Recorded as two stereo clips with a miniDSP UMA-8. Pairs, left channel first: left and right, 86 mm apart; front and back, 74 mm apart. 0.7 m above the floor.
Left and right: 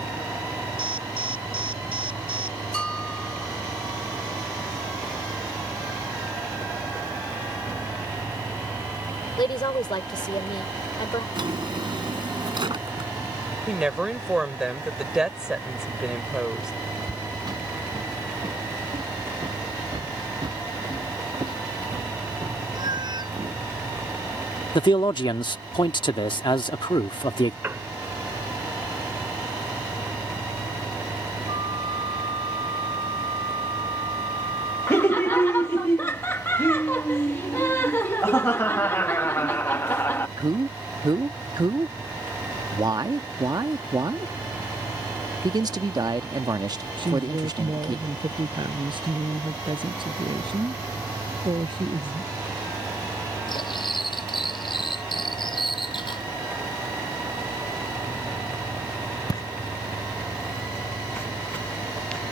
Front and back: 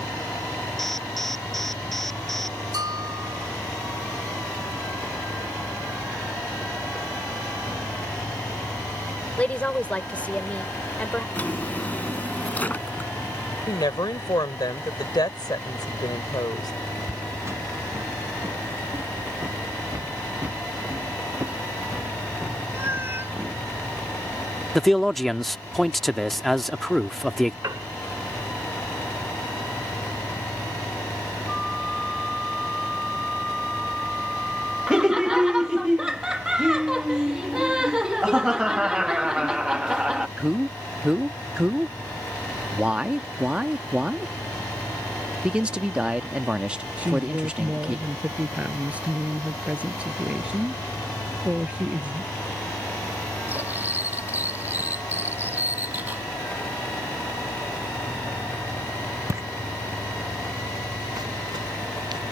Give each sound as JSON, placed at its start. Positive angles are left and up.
{"t": 0.8, "sound": "an alarm", "azimuth_deg": -90}
{"t": 2.7, "sound": "a bell", "azimuth_deg": 165}
{"t": 9.4, "sound": "a woman speaking", "azimuth_deg": 70}
{"t": 11.3, "sound": "a drawer", "azimuth_deg": -70}
{"t": 13.7, "sound": "a woman speaking", "azimuth_deg": -10}
{"t": 17.0, "sound": "footsteps", "azimuth_deg": -130}
{"t": 22.7, "sound": "a cat meowing", "azimuth_deg": -120}
{"t": 24.8, "sound": "a man speaking", "azimuth_deg": 85}
{"t": 27.6, "sound": "a piano", "azimuth_deg": -155}
{"t": 31.5, "sound": "a flute", "azimuth_deg": -85}
{"t": 34.9, "sound": "laughter", "azimuth_deg": 110}
{"t": 40.4, "sound": "a man speaking", "azimuth_deg": -110}
{"t": 47.0, "sound": "a woman speaking", "azimuth_deg": -110}
{"t": 53.5, "sound": "cutlery clinking", "azimuth_deg": 115}
{"t": 59.3, "sound": "footsteps", "azimuth_deg": 130}